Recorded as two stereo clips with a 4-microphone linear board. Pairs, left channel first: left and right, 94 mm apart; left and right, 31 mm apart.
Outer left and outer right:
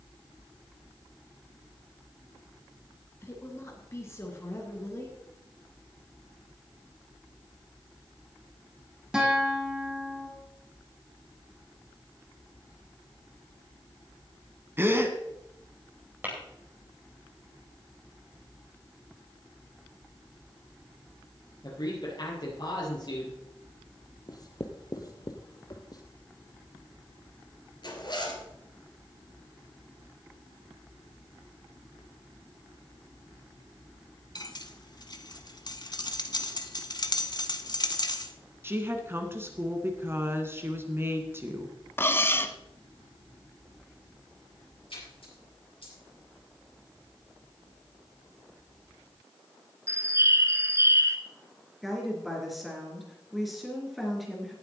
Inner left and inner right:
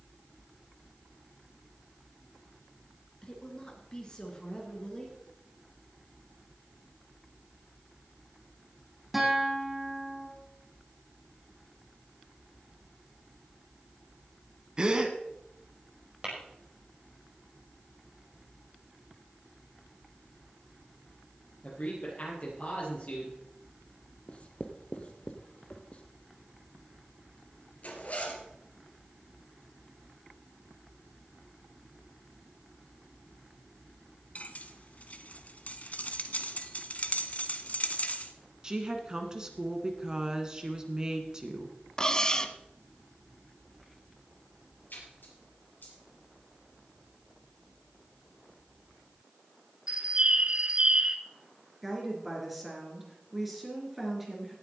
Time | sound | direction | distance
3.2 | a woman speaking | 30° left (ahead or behind) | 3 m
9.1 | a guitar | 10° right (ahead or behind) | 4 m
14.8 | a gasp | 25° right (ahead or behind) | 1.2 m
16.2 | tapping | 20° right (ahead or behind) | 4.5 m
21.6 | a man speaking | 50° left (ahead or behind) | 5 m
24.3 | writing | 45° left (ahead or behind) | 1.3 m
27.8 | a zipper | 50° left (ahead or behind) | 2 m
34.4 | cutlery clinking | 50° left (ahead or behind) | 0.9 m
38.6 | a woman speaking | 25° right (ahead or behind) | 1.7 m
42.0 | cutlery clinking | 25° left (ahead or behind) | 0.7 m
44.9 | a splash | 75° left (ahead or behind) | 4 m
49.9 | a bird | 30° right (ahead or behind) | 1.1 m
51.8 | a woman speaking | centre (ahead or behind) | 3.5 m